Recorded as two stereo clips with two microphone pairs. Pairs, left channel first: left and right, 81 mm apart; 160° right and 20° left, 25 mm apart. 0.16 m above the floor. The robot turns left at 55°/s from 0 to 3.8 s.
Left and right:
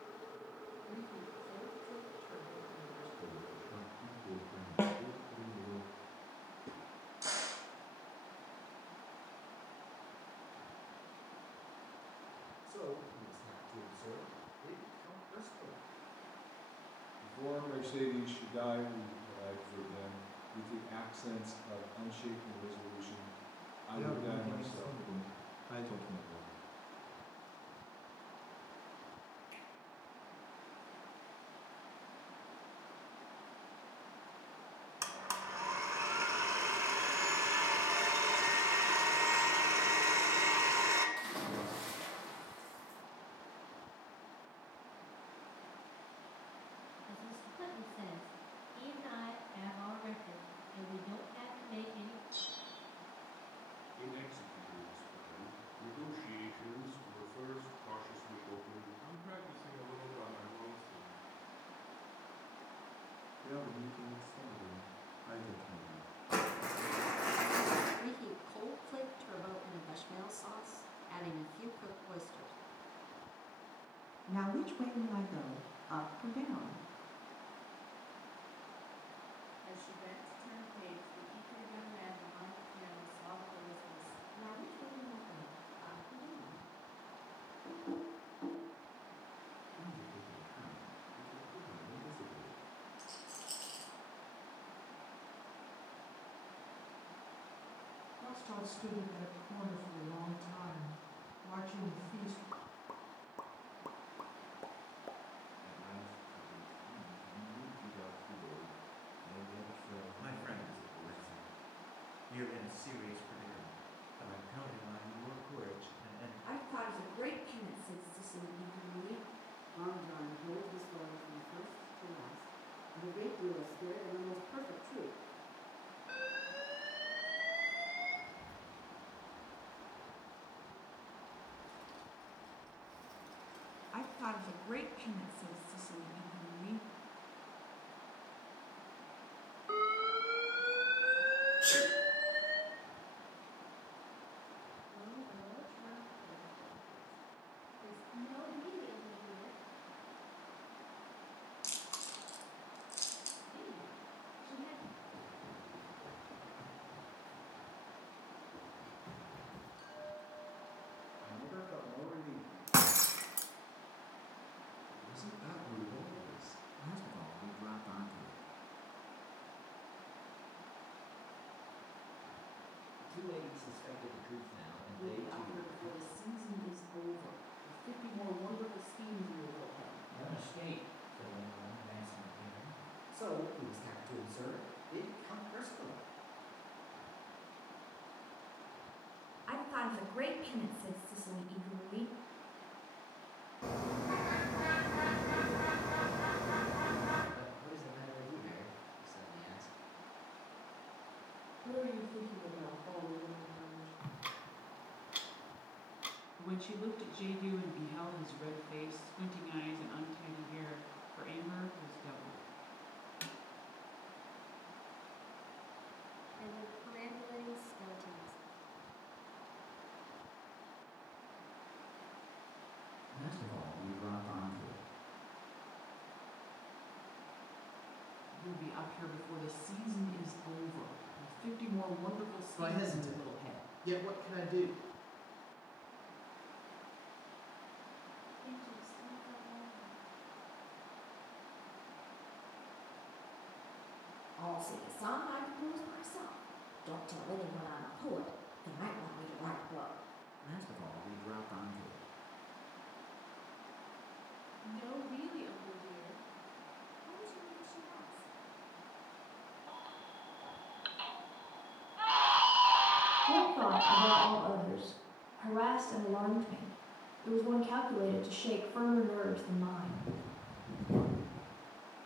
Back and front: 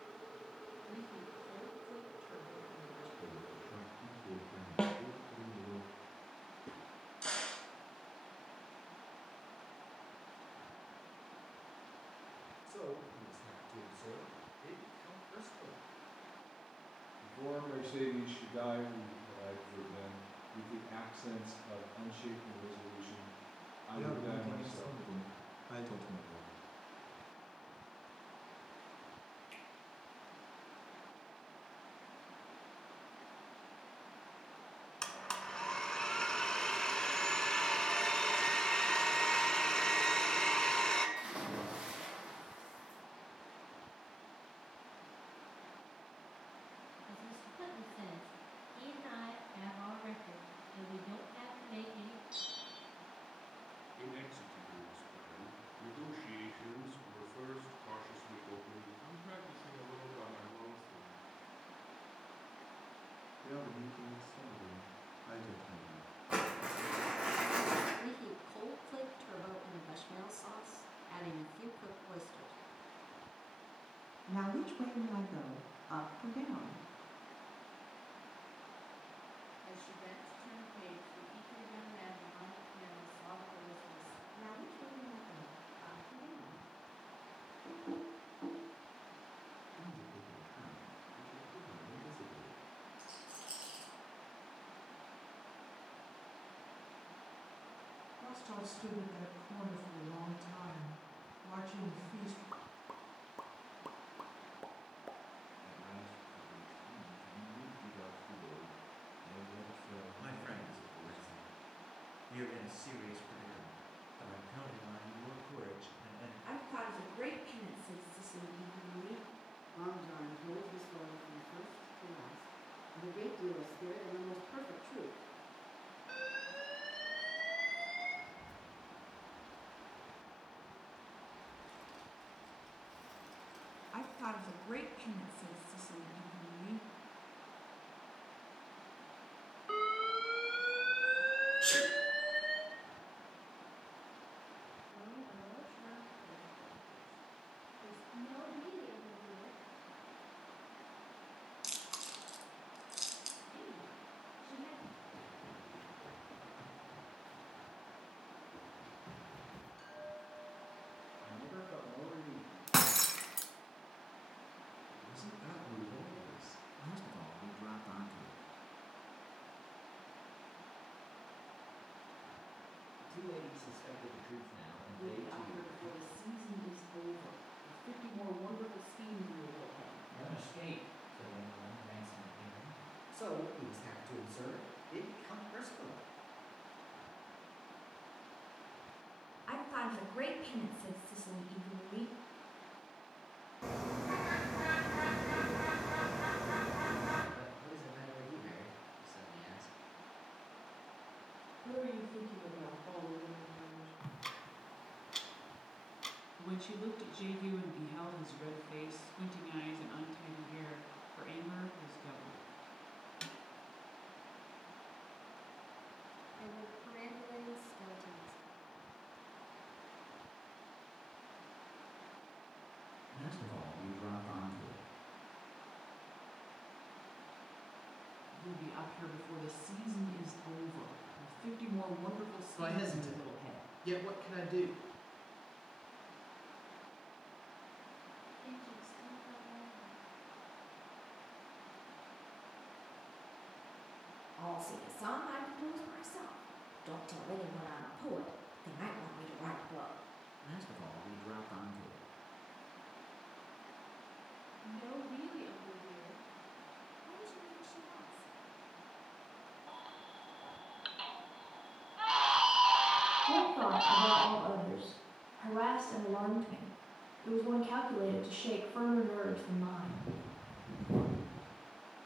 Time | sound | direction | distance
0.9 | a woman speaking | 95° left | 2.5 m
3.2 | a man speaking | 45° right | 2.5 m
4.8 | a snare drum | 145° left | 1.0 m
6.7 | a crack | 115° right | 0.9 m
12.7 | a man speaking | 75° right | 3 m
17.2 | a man speaking | straight ahead | 3.5 m
23.9 | a man speaking | 140° left | 1.1 m
29.5 | a finger snap | 75° right | 2 m
35.0 | a blender | 120° right | 0.8 m
41.2 | a splash | 5° right | 3.5 m
47.1 | a woman speaking | 15° left | 3.5 m
52.3 | a bell | 25° right | 3.5 m
54.0 | a man speaking | 100° left | 1.9 m
59.0 | a man speaking | 40° right | 2.5 m
63.4 | a man speaking | 135° right | 1.3 m
66.3 | crumpling | 65° left | 4 m
68.0 | a woman speaking | 15° right | 1.1 m
74.3 | a woman speaking | 165° left | 1.5 m
79.6 | a woman speaking | 140° right | 1.4 m
84.3 | a woman speaking | 75° left | 3 m
87.7 | knocking | 70° left | 1.5 m
89.8 | a man speaking | 135° right | 1.6 m
93.0 | a rattle | 5° right | 2.5 m
98.2 | a woman speaking | 50° left | 1.7 m
102.5 | a pop | 125° left | 0.5 m
105.6 | a man speaking | 120° left | 1.7 m
110.2 | a man speaking | 30° right | 1.9 m
116.5 | a woman speaking | 90° left | 3 m
119.8 | a man speaking | 115° right | 1.7 m
126.1 | an alarm | 140° right | 1.2 m
128.3 | a child speaking | 110° left | 2.5 m
133.9 | a woman speaking | 160° left | 1.3 m
139.7 | an alarm | 80° right | 1.3 m
141.6 | a sneeze | 130° left | 3 m
144.9 | a woman speaking | 55° right | 2.5 m
148.1 | a woman speaking | 10° left | 2.5 m
151.6 | chewing | 95° left | 1.0 m
153.5 | a woman speaking | 65° left | 3.5 m
154.8 | footsteps | 95° right | 1.6 m
159.8 | a chime | 95° right | 2.5 m
161.2 | a man speaking | 20° right | 3 m
162.7 | breaking glass | 65° right | 0.6 m
164.9 | a man speaking | 20° right | 1.9 m
166.8 | a man speaking | 75° right | 1.2 m
173.0 | a man speaking | 165° right | 1.7 m
174.9 | a woman speaking | 35° left | 3 m
180.1 | a man speaking | 100° left | 4 m
183.1 | a man speaking | 80° right | 2.5 m
189.5 | a woman speaking | 160° right | 1.6 m
193.6 | a bird | 115° left | 2.5 m
197.3 | a man speaking | 90° left | 2 m
201.7 | a woman speaking | 25° right | 3 m
204.0 | ticking | 115° right | 0.8 m
206.4 | a woman speaking | 155° left | 1.3 m
213.2 | a snare drum | 150° left | 0.5 m
216.4 | a woman speaking | straight behind | 1.0 m
223.1 | a man speaking | 85° right | 3 m
228.3 | a woman speaking | 25° left | 1.7 m
232.6 | a man speaking | 110° right | 1.6 m
238.4 | a woman speaking | 100° right | 2.5 m
244.4 | a woman speaking | 100° left | 2.5 m
250.4 | a man speaking | 40° right | 1.6 m
254.6 | a woman speaking | 5° left | 2 m
257.1 | a woman speaking | 105° left | 1.6 m
259.7 | a baby crying | 25° right | 0.7 m
263.3 | a woman speaking | 15° right | 4 m
269.9 | breathing | 10° left | 2.5 m